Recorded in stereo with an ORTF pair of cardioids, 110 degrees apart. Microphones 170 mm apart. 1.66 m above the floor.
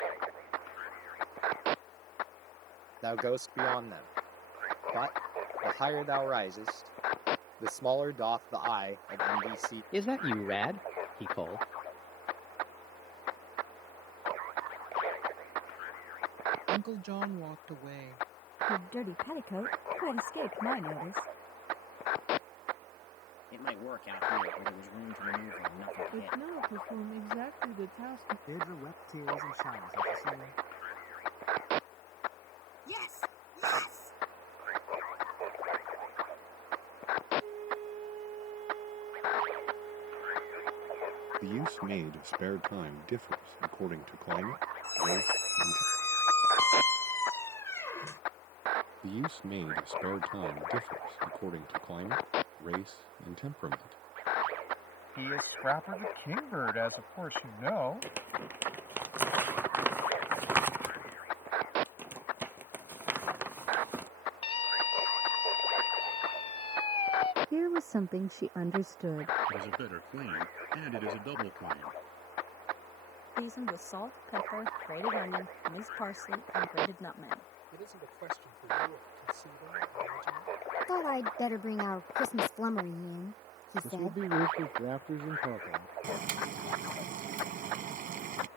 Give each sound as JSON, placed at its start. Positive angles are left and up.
{"t": 3.0, "sound": "a man speaking", "azimuth_deg": -20}
{"t": 9.9, "sound": "a man speaking", "azimuth_deg": 5}
{"t": 16.7, "sound": "a woman speaking", "azimuth_deg": -70}
{"t": 18.7, "sound": "a woman speaking", "azimuth_deg": 15}
{"t": 23.5, "sound": "a man speaking", "azimuth_deg": 60}
{"t": 26.1, "sound": "a woman speaking", "azimuth_deg": -65}
{"t": 28.5, "sound": "a man speaking", "azimuth_deg": 20}
{"t": 32.9, "sound": "a shout", "azimuth_deg": 15}
{"t": 37.4, "sound": "a flute", "azimuth_deg": -45}
{"t": 41.4, "sound": "a man speaking", "azimuth_deg": -50}
{"t": 44.8, "sound": "a squeak", "azimuth_deg": 15}
{"t": 49.0, "sound": "a man speaking", "azimuth_deg": -30}
{"t": 55.2, "sound": "a man speaking", "azimuth_deg": 10}
{"t": 58.0, "sound": "crumpling", "azimuth_deg": -10}
{"t": 64.4, "sound": "a scream", "azimuth_deg": 35}
{"t": 67.5, "sound": "a woman speaking", "azimuth_deg": -20}
{"t": 69.5, "sound": "a man speaking", "azimuth_deg": -70}
{"t": 73.4, "sound": "a woman speaking", "azimuth_deg": 15}
{"t": 77.7, "sound": "a man speaking", "azimuth_deg": -70}
{"t": 80.9, "sound": "a woman speaking", "azimuth_deg": 20}
{"t": 83.8, "sound": "a man speaking", "azimuth_deg": -35}
{"t": 86.0, "sound": "boiling", "azimuth_deg": -55}